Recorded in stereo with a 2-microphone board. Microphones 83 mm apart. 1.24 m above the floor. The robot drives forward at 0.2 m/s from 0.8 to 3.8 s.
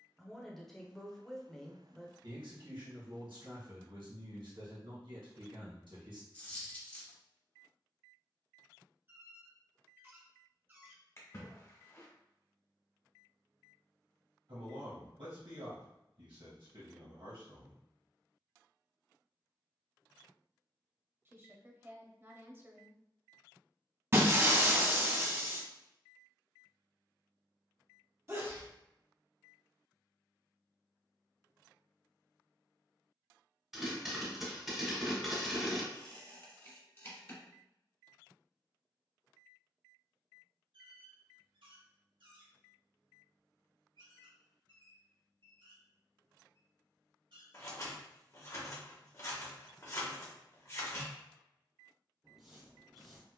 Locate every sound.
0.2 s a woman speaking: 5° left (ahead or behind), 0.9 m
2.2 s a man speaking: 70° right (ahead or behind), 1.5 m; by 6.2 s 80° right, 1.5 m
6.3 s a dropped coin: 20° left (ahead or behind), 0.8 m
9.1 s a squeak: 25° right (ahead or behind), 0.6 m
11.2 s a splash: 35° left (ahead or behind), 1.0 m
14.5 s a man speaking: 80° right, 1.0 m
21.2 s a woman speaking: 30° right (ahead or behind), 0.5 m
24.1 s breaking glass: 30° right (ahead or behind), 0.7 m
28.3 s a sneeze: 30° right (ahead or behind), 1.2 m
33.7 s a pop: centre (ahead or behind), 1.6 m
35.9 s a squeak: 30° left (ahead or behind), 1.5 m
40.7 s a squeak: 80° right, 1.0 m
47.5 s scissors: 40° left (ahead or behind), 0.9 m
52.2 s footsteps: 5° right (ahead or behind), 1.5 m; by 53.3 s centre (ahead or behind), 1.2 m